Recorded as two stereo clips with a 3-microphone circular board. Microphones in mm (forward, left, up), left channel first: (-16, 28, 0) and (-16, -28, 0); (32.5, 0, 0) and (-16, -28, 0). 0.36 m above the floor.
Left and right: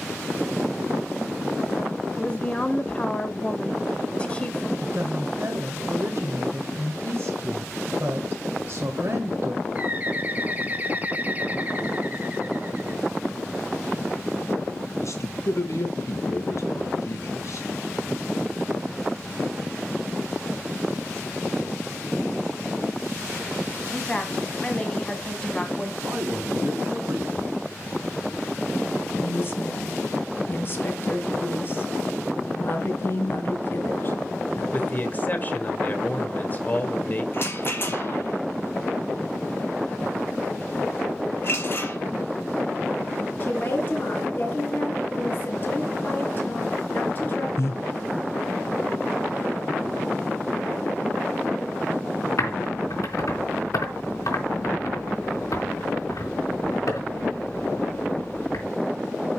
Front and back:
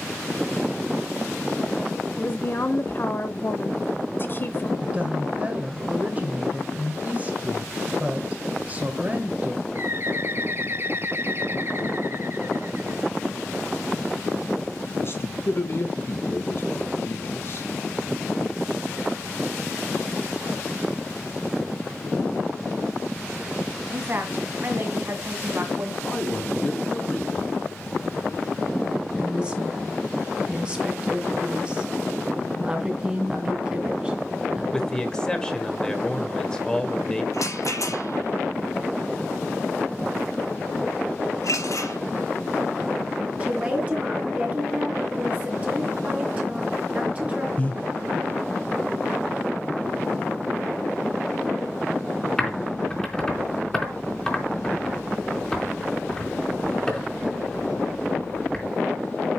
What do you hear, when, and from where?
2.2 s a woman speaking: 35° left, 1.0 m
4.8 s a woman speaking: 100° right, 1.9 m
9.8 s a bird: 135° right, 1.2 m
15.0 s a man speaking: 70° left, 3 m
23.9 s a woman speaking: 165° left, 2.5 m
26.0 s a man speaking: 35° right, 4 m
29.2 s a woman speaking: 140° left, 2.5 m
34.7 s a man speaking: 95° left, 1.6 m
37.3 s a rattle: 45° left, 4 m
43.4 s a woman speaking: 145° left, 4.5 m
47.6 s breathing: 85° left, 0.5 m
52.4 s typing on a keyboard: 105° left, 3.5 m